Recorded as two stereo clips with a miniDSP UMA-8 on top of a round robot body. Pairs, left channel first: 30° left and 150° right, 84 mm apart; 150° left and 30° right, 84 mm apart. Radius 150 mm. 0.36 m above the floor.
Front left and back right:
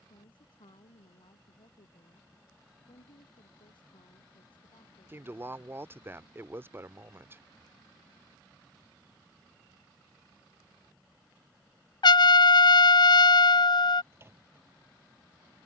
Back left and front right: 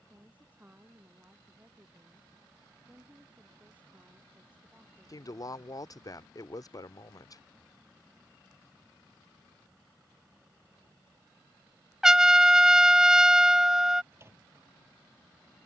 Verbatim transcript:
前是time and the loss of everything, then he was for the first time forced to back himself. Seemed a long while to them. It was but a moment.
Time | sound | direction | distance
0.1 | a woman speaking | 40° left | ?
5.1 | a woman speaking | 160° left | ?
12.0 | a trumpet | 55° left | ?
14.1 | a microwave | 90° right | ?